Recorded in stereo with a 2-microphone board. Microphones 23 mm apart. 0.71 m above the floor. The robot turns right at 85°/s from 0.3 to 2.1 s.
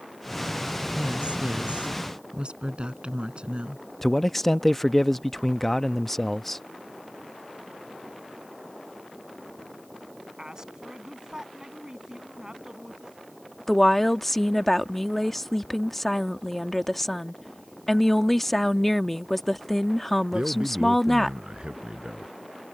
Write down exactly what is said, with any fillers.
Yes, yes, whispered Doctor Martineau. To what extent they forgive is between God and themselves. Ask for a good fat megarethium and have done with it. The wild scene about me lay sleeping silently under the sun, and the only sound near me was the thin hum of some small gnat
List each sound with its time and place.
0.9 s a woman speaking: 140° right; by 3.8 s 45° right
4.0 s a man speaking: 5° left (ahead or behind)
10.4 s a woman speaking: 35° right (ahead or behind)
13.7 s a woman speaking: 5° left (ahead or behind)
20.3 s a man speaking: 40° right (ahead or behind)